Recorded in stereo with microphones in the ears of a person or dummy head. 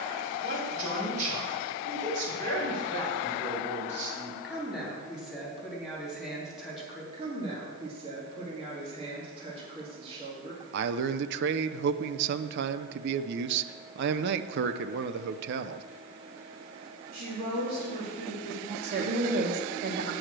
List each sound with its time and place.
0.4 s a man speaking: 45° right (ahead or behind), 5 m
4.4 s a woman speaking: 5° right (ahead or behind), 3 m
7.1 s a woman speaking: 35° right (ahead or behind), 2 m
10.7 s a man speaking: 60° right (ahead or behind), 0.6 m
17.1 s a woman speaking: 45° right (ahead or behind), 3.5 m
18.8 s a woman speaking: 55° right (ahead or behind), 1.6 m